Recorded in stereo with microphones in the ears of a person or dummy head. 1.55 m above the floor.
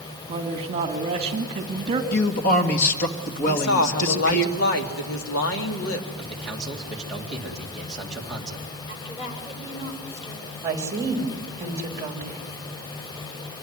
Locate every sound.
0.3 s a man speaking: 30° right (ahead or behind), 2.5 m
2.1 s a man speaking: 50° left (ahead or behind), 2.5 m
3.5 s a woman speaking: 80° left, 2.5 m
6.2 s a man speaking: centre (ahead or behind), 2 m
8.9 s a woman speaking: 35° left (ahead or behind), 5.5 m
10.6 s a woman speaking: 15° right (ahead or behind), 3.5 m